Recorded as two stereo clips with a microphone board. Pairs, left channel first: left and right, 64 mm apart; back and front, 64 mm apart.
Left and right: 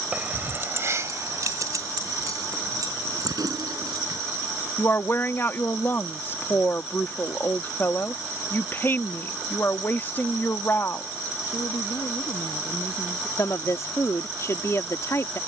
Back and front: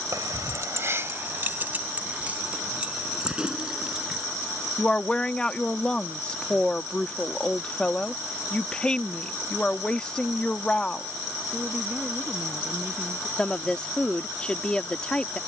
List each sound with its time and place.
0.1 s keys jangling: 25° right; by 4.2 s 80° right
4.8 s a woman speaking: 115° left
11.5 s a woman speaking: 65° left
13.4 s a woman speaking: 110° left